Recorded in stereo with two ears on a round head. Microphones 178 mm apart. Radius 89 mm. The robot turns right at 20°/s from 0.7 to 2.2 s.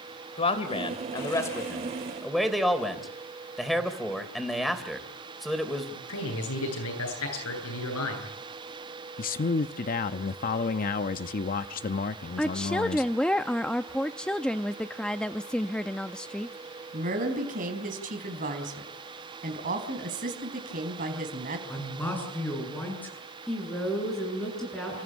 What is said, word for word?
So out he ran, and the rest with him. Away they all went, the hare before, and they after, so that it was... Training is needed to make us expert in either line. He smoothed it out in the following hours as he watched the markings on Our children, Mars. Where are our poor children, was the cry that was soon heard in all the streets. Merlin became his chief advisor, and often assisted the king by his net. I must be all right. He rose and looked about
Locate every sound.
0.4 s a man speaking: 150° left, 3 m; by 6.0 s straight behind, 3 m
6.1 s a man speaking: 80° left, 9.5 m
9.2 s a man speaking: 40° left (ahead or behind), 0.6 m
12.4 s a woman speaking: 5° left (ahead or behind), 0.5 m
16.9 s a woman speaking: 40° right (ahead or behind), 4.5 m
21.7 s a man speaking: 10° left (ahead or behind), 8 m
23.5 s a woman speaking: 5° left (ahead or behind), 9 m